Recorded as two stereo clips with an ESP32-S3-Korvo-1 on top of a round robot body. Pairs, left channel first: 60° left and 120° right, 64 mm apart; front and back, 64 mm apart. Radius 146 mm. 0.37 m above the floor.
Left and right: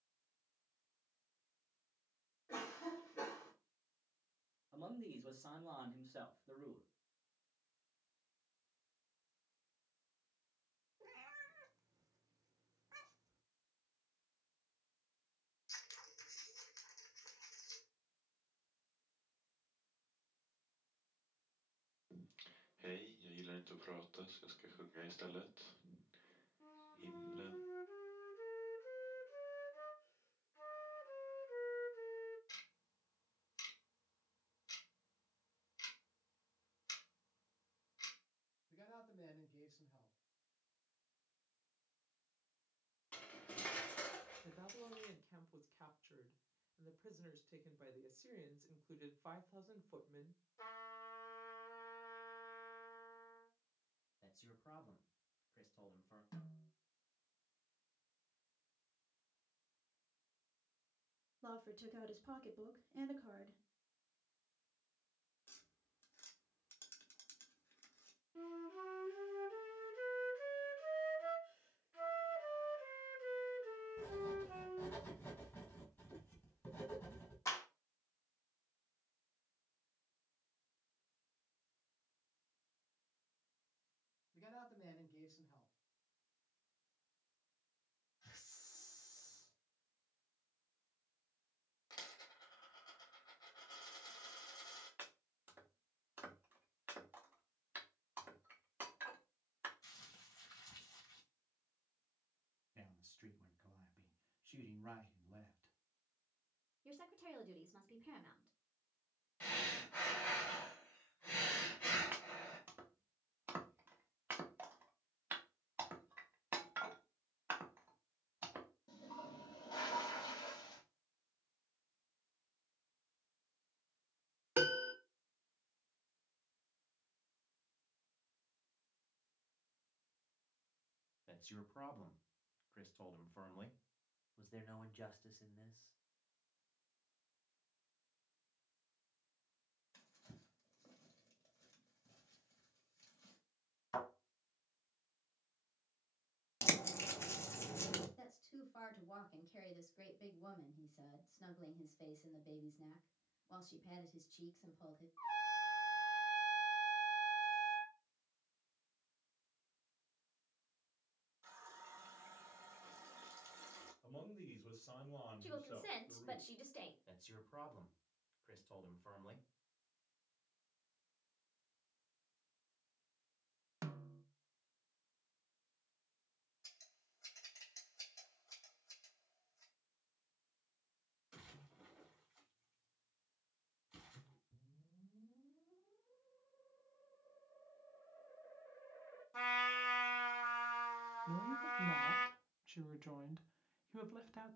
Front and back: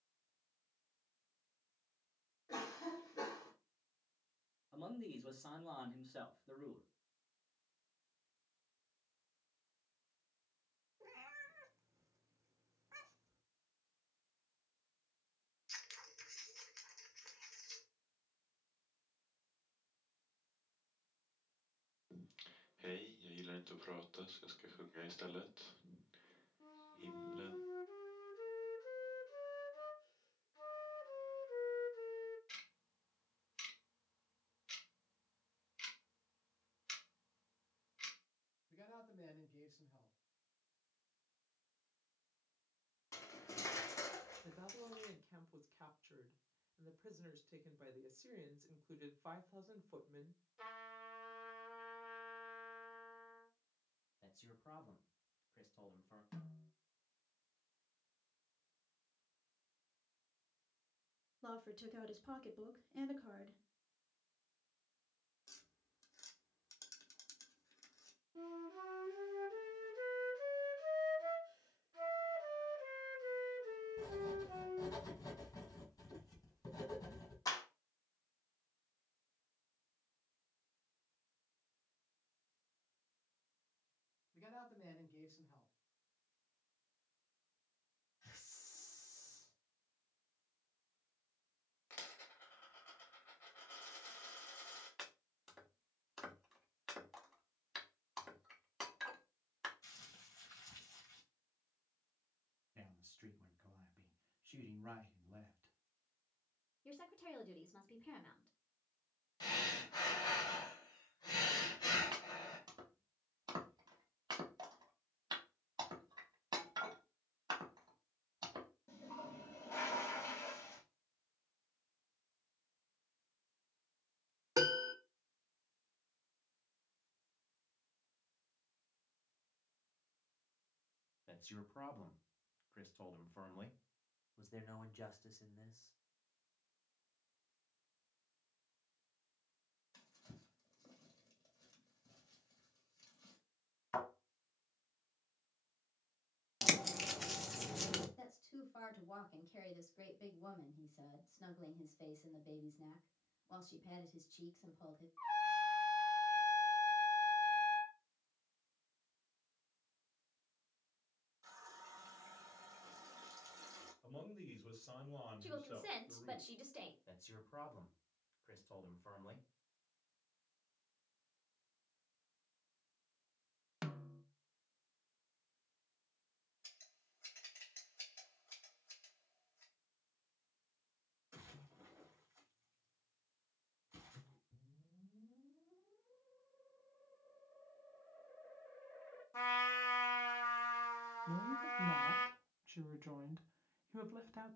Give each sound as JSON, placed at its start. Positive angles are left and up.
{"t": 2.5, "sound": "a cough", "azimuth_deg": 5, "distance_m": 1.7}
{"t": 4.7, "sound": "a man speaking", "azimuth_deg": -85, "distance_m": 1.3}
{"t": 11.0, "sound": "a cat meowing", "azimuth_deg": -145, "distance_m": 0.7}
{"t": 15.7, "sound": "scissors", "azimuth_deg": 90, "distance_m": 0.7}
{"t": 22.1, "sound": "singing", "azimuth_deg": -115, "distance_m": 1.4}
{"t": 26.6, "sound": "a flute", "azimuth_deg": 10, "distance_m": 0.6}
{"t": 32.5, "sound": "ticking", "azimuth_deg": 85, "distance_m": 0.6}
{"t": 38.7, "sound": "a man speaking", "azimuth_deg": 40, "distance_m": 1.9}
{"t": 43.1, "sound": "cutlery clinking", "azimuth_deg": -5, "distance_m": 0.8}
{"t": 44.4, "sound": "a woman speaking", "azimuth_deg": -150, "distance_m": 1.1}
{"t": 50.6, "sound": "a trumpet", "azimuth_deg": 100, "distance_m": 0.8}
{"t": 54.2, "sound": "a man speaking", "azimuth_deg": 35, "distance_m": 1.8}
{"t": 56.3, "sound": "a snare drum", "azimuth_deg": 80, "distance_m": 1.1}
{"t": 61.4, "sound": "a woman speaking", "azimuth_deg": -105, "distance_m": 1.1}
{"t": 65.5, "sound": "tapping", "azimuth_deg": 10, "distance_m": 0.9}
{"t": 68.3, "sound": "a flute", "azimuth_deg": 170, "distance_m": 0.9}
{"t": 74.0, "sound": "writing", "azimuth_deg": 5, "distance_m": 2.0}
{"t": 77.5, "sound": "a clap", "azimuth_deg": 20, "distance_m": 1.5}
{"t": 84.3, "sound": "a man speaking", "azimuth_deg": 50, "distance_m": 2.0}
{"t": 88.2, "sound": "a hiss", "azimuth_deg": 40, "distance_m": 1.5}
{"t": 91.9, "sound": "a dropped coin", "azimuth_deg": 60, "distance_m": 1.4}
{"t": 95.0, "sound": "chopping", "azimuth_deg": -90, "distance_m": 1.5}
{"t": 99.8, "sound": "crumpling", "azimuth_deg": 30, "distance_m": 1.7}
{"t": 102.8, "sound": "a man speaking", "azimuth_deg": -150, "distance_m": 1.5}
{"t": 106.8, "sound": "a woman speaking", "azimuth_deg": -60, "distance_m": 0.9}
{"t": 109.4, "sound": "breathing", "azimuth_deg": -5, "distance_m": 1.1}
{"t": 112.1, "sound": "chopping", "azimuth_deg": 180, "distance_m": 0.7}
{"t": 118.9, "sound": "a toilet flushing", "azimuth_deg": 55, "distance_m": 0.5}
{"t": 124.6, "sound": "a piano", "azimuth_deg": -170, "distance_m": 0.9}
{"t": 131.3, "sound": "a man speaking", "azimuth_deg": 20, "distance_m": 1.0}
{"t": 134.4, "sound": "a man speaking", "azimuth_deg": 5, "distance_m": 1.0}
{"t": 139.9, "sound": "a drawer", "azimuth_deg": 15, "distance_m": 1.6}
{"t": 143.9, "sound": "a thud", "azimuth_deg": 55, "distance_m": 1.9}
{"t": 146.6, "sound": "a bird", "azimuth_deg": 90, "distance_m": 0.8}
{"t": 148.2, "sound": "a woman speaking", "azimuth_deg": 35, "distance_m": 1.8}
{"t": 155.2, "sound": "a trumpet", "azimuth_deg": 70, "distance_m": 1.4}
{"t": 161.4, "sound": "a running tap", "azimuth_deg": -165, "distance_m": 0.9}
{"t": 164.0, "sound": "a man speaking", "azimuth_deg": 80, "distance_m": 1.5}
{"t": 165.4, "sound": "a woman speaking", "azimuth_deg": 115, "distance_m": 1.2}
{"t": 167.1, "sound": "a man speaking", "azimuth_deg": -10, "distance_m": 1.4}
{"t": 173.8, "sound": "a snare drum", "azimuth_deg": -105, "distance_m": 0.5}
{"t": 176.6, "sound": "scissors", "azimuth_deg": 45, "distance_m": 1.3}
{"t": 181.3, "sound": "a splash", "azimuth_deg": 165, "distance_m": 1.8}
{"t": 184.5, "sound": "a whoosh", "azimuth_deg": 65, "distance_m": 1.8}
{"t": 189.3, "sound": "a trumpet", "azimuth_deg": -15, "distance_m": 1.8}
{"t": 191.3, "sound": "a woman speaking", "azimuth_deg": 165, "distance_m": 1.0}